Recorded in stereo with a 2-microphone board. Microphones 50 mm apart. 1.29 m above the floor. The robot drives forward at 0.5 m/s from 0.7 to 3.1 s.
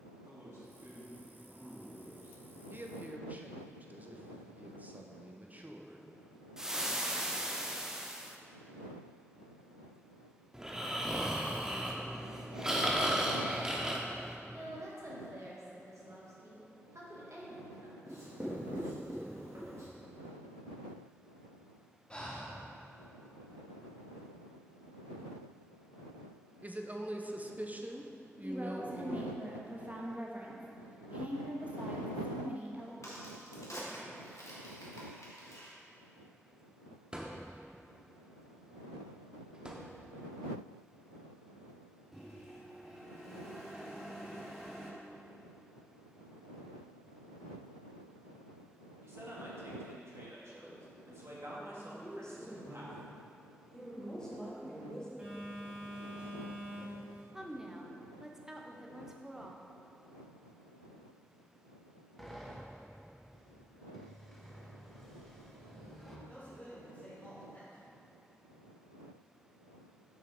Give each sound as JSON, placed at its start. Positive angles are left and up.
{"t": 0.2, "sound": "a man speaking", "side_deg": -80, "distance_m": 1.8}
{"t": 2.7, "sound": "a man speaking", "side_deg": -45, "distance_m": 0.6}
{"t": 6.6, "sound": "frying", "side_deg": -10, "distance_m": 0.6}
{"t": 10.5, "sound": "snoring", "side_deg": -10, "distance_m": 0.8}
{"t": 14.5, "sound": "a woman speaking", "side_deg": -75, "distance_m": 1.6}
{"t": 18.1, "sound": "writing", "side_deg": -65, "distance_m": 1.9}
{"t": 22.1, "sound": "breathing", "side_deg": 20, "distance_m": 1.0}
{"t": 26.6, "sound": "a woman speaking", "side_deg": -30, "distance_m": 0.5}
{"t": 28.4, "sound": "a woman speaking", "side_deg": -30, "distance_m": 1.1}
{"t": 33.0, "sound": "a crack", "side_deg": 90, "distance_m": 1.4}
{"t": 37.1, "sound": "a thud", "side_deg": -20, "distance_m": 0.8}
{"t": 42.1, "sound": "a microwave", "side_deg": 0, "distance_m": 1.4}
{"t": 49.0, "sound": "a man speaking", "side_deg": -60, "distance_m": 1.6}
{"t": 51.9, "sound": "a woman speaking", "side_deg": 15, "distance_m": 2.0}
{"t": 55.2, "sound": "a phone buzzing", "side_deg": -20, "distance_m": 1.7}
{"t": 57.3, "sound": "a woman speaking", "side_deg": -10, "distance_m": 0.7}
{"t": 62.2, "sound": "a sliding door", "side_deg": 0, "distance_m": 0.9}
{"t": 66.3, "sound": "a man speaking", "side_deg": 35, "distance_m": 2.5}